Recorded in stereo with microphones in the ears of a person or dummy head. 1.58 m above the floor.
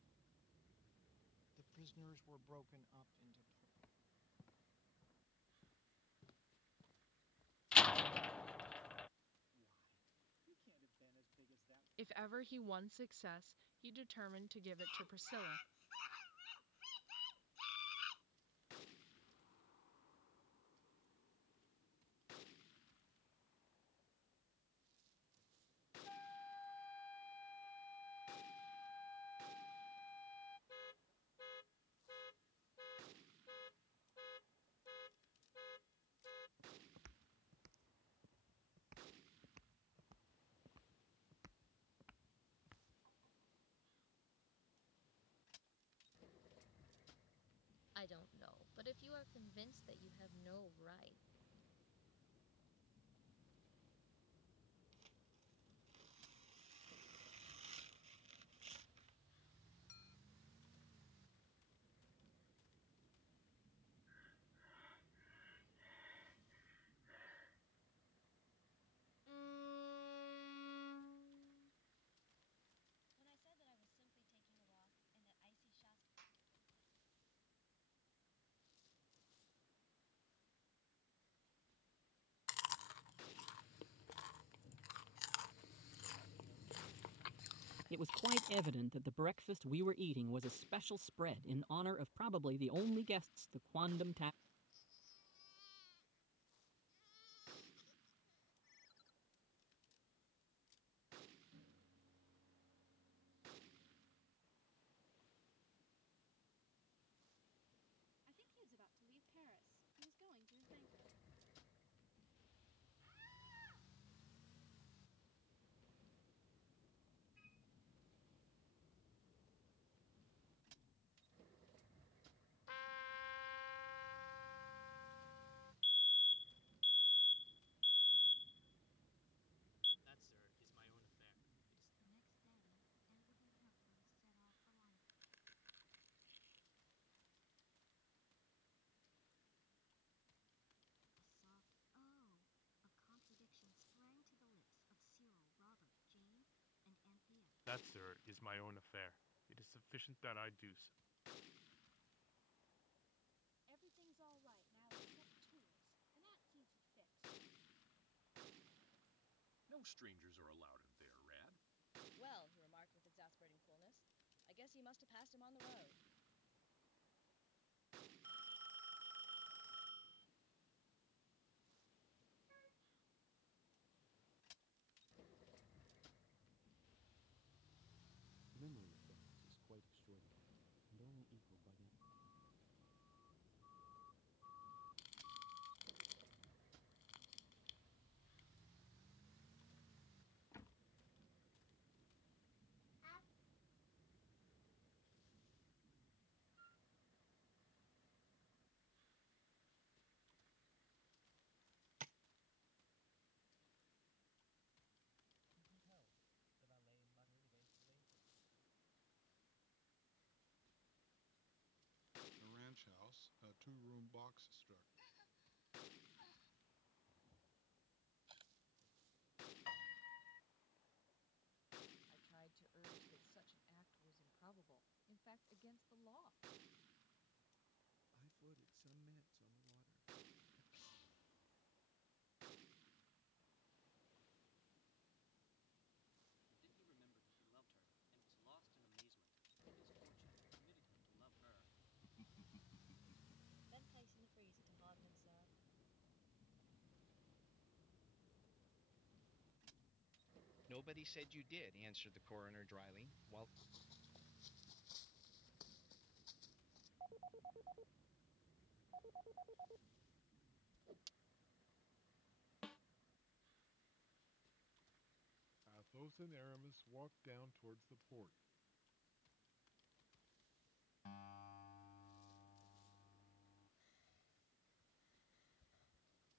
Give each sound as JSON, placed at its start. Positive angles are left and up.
{"t": 1.6, "sound": "a man speaking", "side_deg": 45}
{"t": 3.8, "sound": "footsteps", "side_deg": 5}
{"t": 7.7, "sound": "a door slam", "side_deg": 5}
{"t": 9.5, "sound": "a man speaking", "side_deg": -30}
{"t": 12.0, "sound": "a woman speaking", "side_deg": -55}
{"t": 14.8, "sound": "a scream", "side_deg": 85}
{"t": 19.1, "sound": "an explosion", "side_deg": 55}
{"t": 26.1, "sound": "a flute", "side_deg": 5}
{"t": 30.7, "sound": "an alarm", "side_deg": 20}
{"t": 36.6, "sound": "footsteps", "side_deg": -70}
{"t": 43.0, "sound": "tapping", "side_deg": -55}
{"t": 48.0, "sound": "a woman speaking", "side_deg": 70}
{"t": 54.9, "sound": "tearing paper", "side_deg": -35}
{"t": 59.9, "sound": "a clink", "side_deg": 15}
{"t": 64.1, "sound": "breathing", "side_deg": -10}
{"t": 69.3, "sound": "a violin", "side_deg": 70}
{"t": 73.2, "sound": "a woman speaking", "side_deg": 30}
{"t": 76.2, "sound": "a gunshot", "side_deg": -55}
{"t": 82.5, "sound": "chewing", "side_deg": 45}
{"t": 87.9, "sound": "a man speaking", "side_deg": -35}
{"t": 94.4, "sound": "a baby crying", "side_deg": 75}
{"t": 98.6, "sound": "a ringtone", "side_deg": 70}
{"t": 101.5, "sound": "a microwave", "side_deg": -60}
{"t": 108.3, "sound": "a woman speaking", "side_deg": -40}
{"t": 113.0, "sound": "a scream", "side_deg": -15}
{"t": 117.4, "sound": "a flute", "side_deg": -5}
{"t": 122.7, "sound": "a trumpet", "side_deg": 75}
{"t": 125.8, "sound": "a fire alarm", "side_deg": 5}
{"t": 130.1, "sound": "a man speaking", "side_deg": 90}
{"t": 132.0, "sound": "a woman speaking", "side_deg": 65}
{"t": 135.1, "sound": "a crack", "side_deg": -10}
{"t": 141.2, "sound": "a woman speaking", "side_deg": 80}
{"t": 147.7, "sound": "a man speaking", "side_deg": 10}
{"t": 153.7, "sound": "a woman speaking", "side_deg": -25}
{"t": 159.7, "sound": "a man speaking", "side_deg": -80}
{"t": 162.2, "sound": "a woman speaking", "side_deg": 30}
{"t": 168.2, "sound": "a phone ringing", "side_deg": -10}
{"t": 172.5, "sound": "a flute", "side_deg": -55}
{"t": 178.5, "sound": "a man speaking", "side_deg": -35}
{"t": 182.0, "sound": "a siren", "side_deg": 80}
{"t": 185.0, "sound": "crumpling", "side_deg": 40}
{"t": 190.5, "sound": "a door slam", "side_deg": 15}
{"t": 193.0, "sound": "a child speaking", "side_deg": 25}
{"t": 196.6, "sound": "a flute", "side_deg": -20}
{"t": 202.0, "sound": "tapping", "side_deg": -40}
{"t": 205.6, "sound": "a man speaking", "side_deg": -35}
{"t": 212.4, "sound": "a man speaking", "side_deg": -60}
{"t": 215.0, "sound": "a gasp", "side_deg": 50}
{"t": 217.1, "sound": "a camera shutter", "side_deg": -30}
{"t": 219.7, "sound": "a piano", "side_deg": 45}
{"t": 222.1, "sound": "a woman speaking", "side_deg": 20}
{"t": 228.1, "sound": "a man speaking", "side_deg": -60}
{"t": 230.7, "sound": "an explosion", "side_deg": 70}
{"t": 236.5, "sound": "a man speaking", "side_deg": 85}
{"t": 242.0, "sound": "laughter", "side_deg": 15}
{"t": 243.7, "sound": "a woman speaking", "side_deg": -35}
{"t": 250.7, "sound": "a man speaking", "side_deg": -5}
{"t": 253.6, "sound": "running footsteps", "side_deg": 30}
{"t": 257.0, "sound": "a phone ringing", "side_deg": -35}
{"t": 260.7, "sound": "a whoosh", "side_deg": -25}
{"t": 262.6, "sound": "a snare drum", "side_deg": 5}
{"t": 265.7, "sound": "a man speaking", "side_deg": -10}
{"t": 271.1, "sound": "a guitar", "side_deg": 40}
{"t": 273.8, "sound": "whispering", "side_deg": 65}